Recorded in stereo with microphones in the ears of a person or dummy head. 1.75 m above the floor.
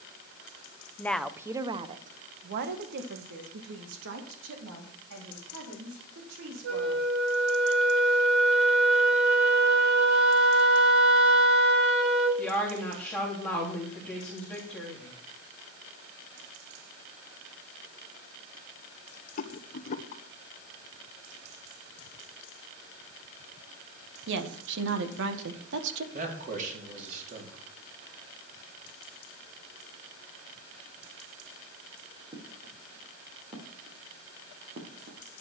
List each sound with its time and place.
1.0 s a woman speaking: 15° left (ahead or behind), 0.9 m; by 7.0 s 80° right, 5 m
6.6 s a flute: 70° right (ahead or behind), 4 m
12.4 s a woman speaking: 5° left (ahead or behind), 3 m
19.4 s a rattle: 40° left (ahead or behind), 0.8 m
24.3 s a woman speaking: 65° right (ahead or behind), 1.8 m
26.1 s a man speaking: 45° right (ahead or behind), 4.5 m
32.3 s footsteps: 25° right (ahead or behind), 4 m; by 35.2 s 50° right (ahead or behind), 4 m